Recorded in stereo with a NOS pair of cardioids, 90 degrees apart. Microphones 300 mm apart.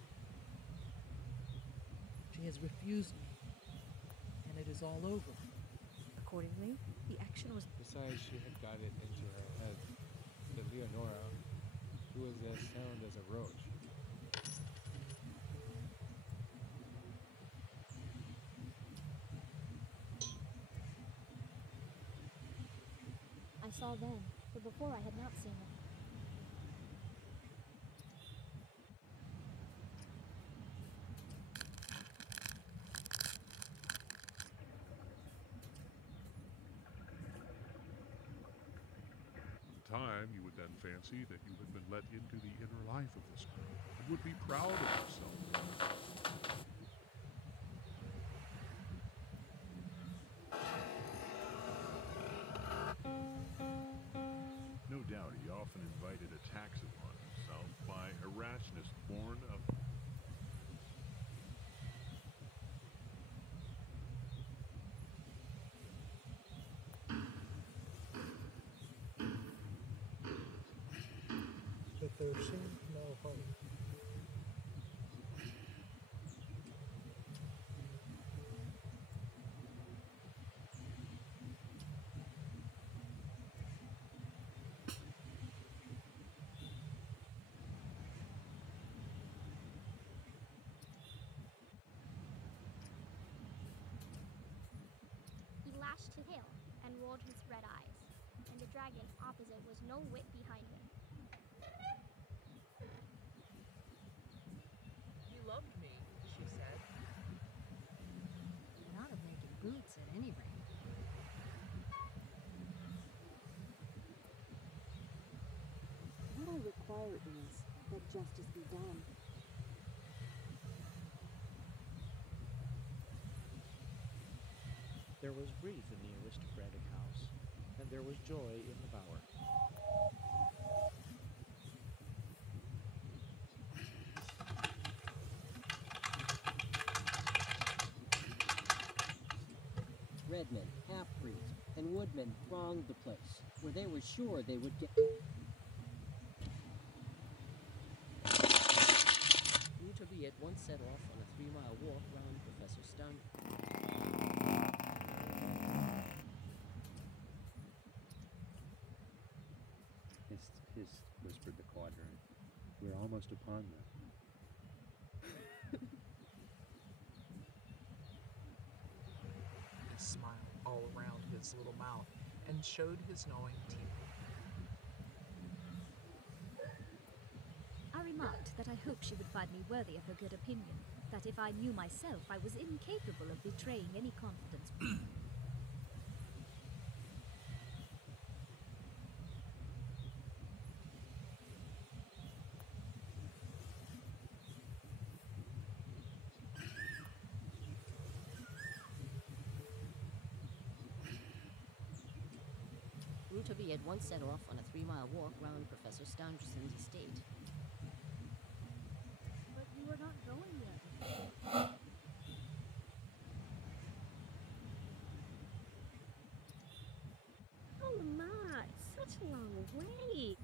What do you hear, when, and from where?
2.3 s a woman speaking: 30° left
6.2 s a woman speaking: 65° right
7.8 s a man speaking: 20° left
14.3 s a dropped coin: 60° left
20.2 s a cowbell: 70° right
23.6 s a woman speaking: 15° right
31.6 s tearing paper: 50° right
34.6 s breathing: 60° left
39.7 s a man speaking: 45° left
44.5 s a crack: 15° left
50.5 s a zipper: 65° left
53.0 s a piano: 25° left
54.9 s a man speaking: 5° right
59.7 s a thud: 65° right
67.1 s ticking: 70° right
72.0 s a man speaking: 25° right
84.9 s a snare drum: 60° right
95.7 s a woman speaking: 55° right
101.3 s a squeak: 35° right
105.3 s a woman speaking: 40° right
108.9 s a woman speaking: 65° left
111.9 s a flute: 55° left
116.3 s a woman speaking: 10° right
125.2 s a man speaking: 5° left
129.4 s a siren: 40° right
134.2 s typing on a keyboard: straight ahead
140.3 s a man speaking: 15° left
145.0 s a cowbell: 15° right
146.4 s crumpling: 20° left
149.8 s a woman speaking: 35° left
153.3 s a zipper: 25° left
160.3 s a man speaking: 35° right
165.2 s laughter: 30° left
169.9 s a woman speaking: 65° right
176.6 s a dog barking: 45° right
177.9 s a woman speaking: 50° right
184.8 s throat clearing: 65° right
196.6 s a bird: 50° right
203.3 s a woman speaking: 55° right
209.6 s a woman speaking: 70° right
211.0 s sawing: 20° right
217.8 s a woman speaking: 40° right